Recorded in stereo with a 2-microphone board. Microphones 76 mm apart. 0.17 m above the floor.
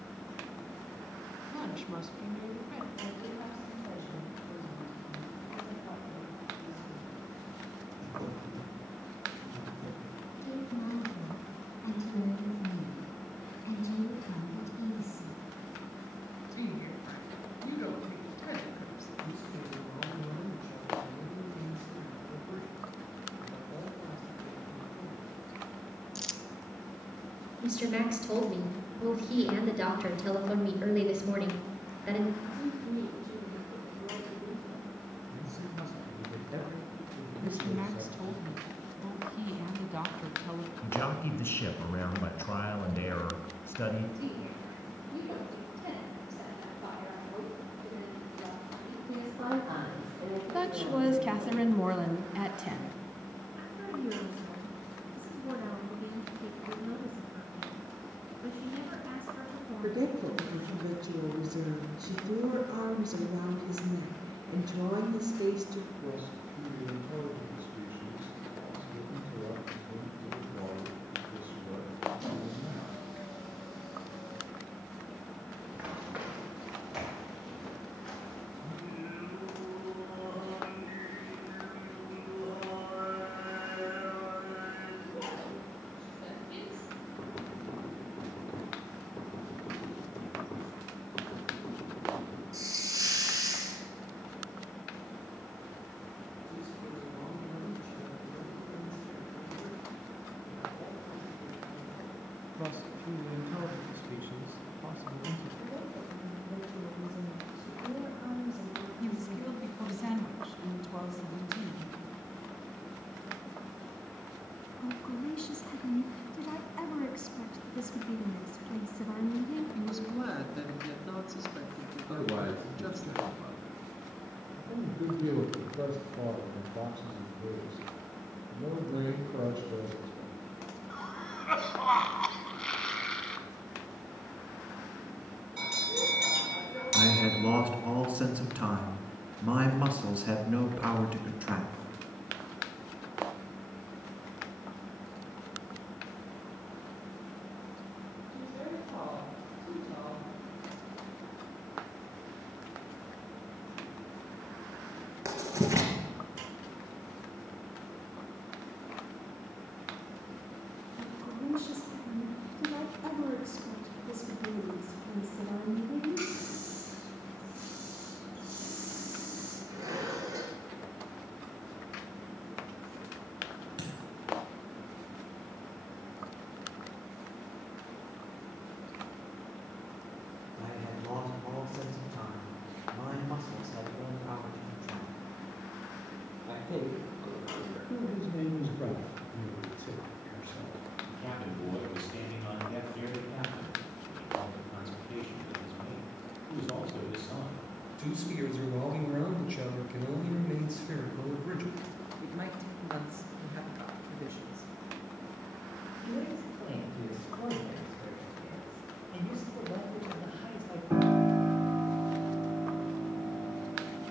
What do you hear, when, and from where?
1.5 s a woman speaking: 10° right (ahead or behind), 1.5 m
2.9 s a woman speaking: 30° left (ahead or behind), 5.5 m
8.0 s a drawer: 55° right (ahead or behind), 2.5 m
10.4 s a woman speaking: 40° left (ahead or behind), 1.9 m
16.5 s a woman speaking: 45° left (ahead or behind), 2.5 m
19.2 s a man speaking: 25° left (ahead or behind), 6 m
26.1 s crumpling: 10° left (ahead or behind), 0.7 m
27.6 s a woman speaking: 10° right (ahead or behind), 2.5 m
32.3 s a woman speaking: 45° right (ahead or behind), 2.5 m
35.3 s a man speaking: 45° right (ahead or behind), 3 m
37.4 s a woman speaking: 25° right (ahead or behind), 1.3 m
40.8 s a man speaking: 30° left (ahead or behind), 1.4 m
44.1 s a woman speaking: 40° right (ahead or behind), 4.5 m
49.1 s a woman speaking: 55° right (ahead or behind), 4 m
50.5 s a woman speaking: 15° right (ahead or behind), 1.0 m
53.6 s a woman speaking: 30° right (ahead or behind), 1.8 m
59.8 s a woman speaking: 65° right (ahead or behind), 2.5 m
66.0 s a man speaking: 25° right (ahead or behind), 3.5 m
72.2 s a squeak: 5° left (ahead or behind), 6.5 m
75.7 s running footsteps: 15° right (ahead or behind), 6 m; by 78.4 s 15° left (ahead or behind), 4 m
78.6 s singing: 25° right (ahead or behind), 4 m
85.0 s a woman speaking: 15° left (ahead or behind), 4.5 m
87.2 s knocking: 25° left (ahead or behind), 4 m
92.5 s a hiss: 50° right (ahead or behind), 2.5 m
96.5 s a man speaking: 20° left (ahead or behind), 7 m
102.6 s a man speaking: 25° right (ahead or behind), 1.2 m
105.6 s a woman speaking: 20° right (ahead or behind), 5 m
109.0 s a woman speaking: 5° right (ahead or behind), 1.3 m
114.8 s a woman speaking: 15° left (ahead or behind), 1.0 m
119.8 s a woman speaking: centre (ahead or behind), 1.4 m
122.1 s a man speaking: 30° right (ahead or behind), 1.3 m
124.6 s a man speaking: 75° right (ahead or behind), 3.5 m
130.9 s a cough: 10° left (ahead or behind), 1.2 m
135.6 s a bell: 10° right (ahead or behind), 2 m
136.9 s a man speaking: 20° right (ahead or behind), 1.7 m
148.3 s a woman speaking: 20° right (ahead or behind), 4 m
155.2 s writing: 45° right (ahead or behind), 2 m
161.0 s a woman speaking: 40° right (ahead or behind), 4.5 m
166.2 s a running tap: 20° left (ahead or behind), 6 m
169.7 s dishes clattering: 55° right (ahead or behind), 2.5 m
173.8 s a dropped coin: 90° right, 3 m
180.6 s a man speaking: 30° right (ahead or behind), 5.5 m
186.5 s a man speaking: 25° right (ahead or behind), 5 m
187.9 s a man speaking: 25° left (ahead or behind), 2 m
191.1 s a man speaking: 10° left (ahead or behind), 5.5 m
198.0 s a man speaking: 20° right (ahead or behind), 3.5 m
202.2 s a woman speaking: 35° right (ahead or behind), 2.5 m
206.0 s a man speaking: 15° right (ahead or behind), 4.5 m
210.9 s a piano: 35° right (ahead or behind), 1.3 m